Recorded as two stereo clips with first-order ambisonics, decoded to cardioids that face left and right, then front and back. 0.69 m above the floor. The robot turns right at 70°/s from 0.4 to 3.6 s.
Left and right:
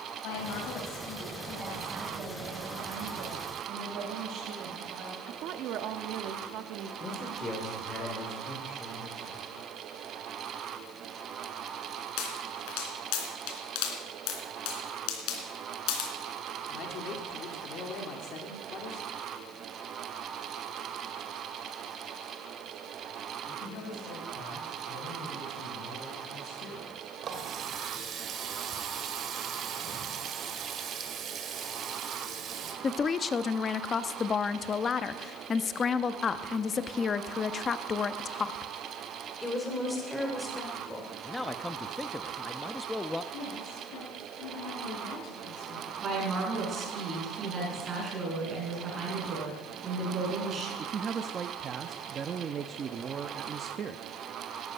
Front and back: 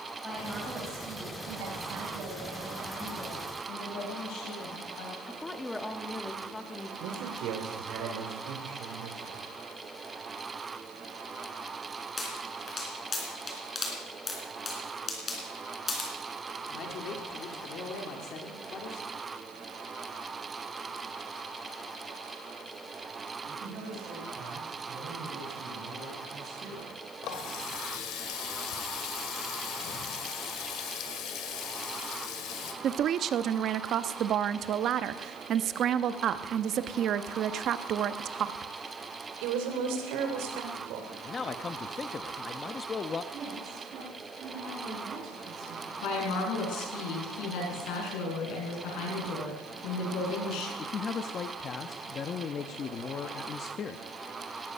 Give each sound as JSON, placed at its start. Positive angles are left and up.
{"t": 0.2, "sound": "a woman speaking", "azimuth_deg": 95, "distance_m": 3.5}
{"t": 5.3, "sound": "a woman speaking", "azimuth_deg": -75, "distance_m": 1.1}
{"t": 7.0, "sound": "a man speaking", "azimuth_deg": 160, "distance_m": 2.5}
{"t": 12.2, "sound": "a pop", "azimuth_deg": 70, "distance_m": 3.0}
{"t": 16.7, "sound": "a man speaking", "azimuth_deg": 45, "distance_m": 2.0}
{"t": 23.5, "sound": "a man speaking", "azimuth_deg": 125, "distance_m": 4.5}
{"t": 27.2, "sound": "a running tap", "azimuth_deg": -35, "distance_m": 1.8}
{"t": 32.8, "sound": "a woman speaking", "azimuth_deg": 145, "distance_m": 0.6}
{"t": 39.4, "sound": "a woman speaking", "azimuth_deg": 175, "distance_m": 3.0}
{"t": 41.2, "sound": "a man speaking", "azimuth_deg": 20, "distance_m": 0.5}
{"t": 43.3, "sound": "a woman speaking", "azimuth_deg": 125, "distance_m": 8.0}
{"t": 46.0, "sound": "a woman speaking", "azimuth_deg": -25, "distance_m": 6.0}
{"t": 50.8, "sound": "a man speaking", "azimuth_deg": -45, "distance_m": 0.6}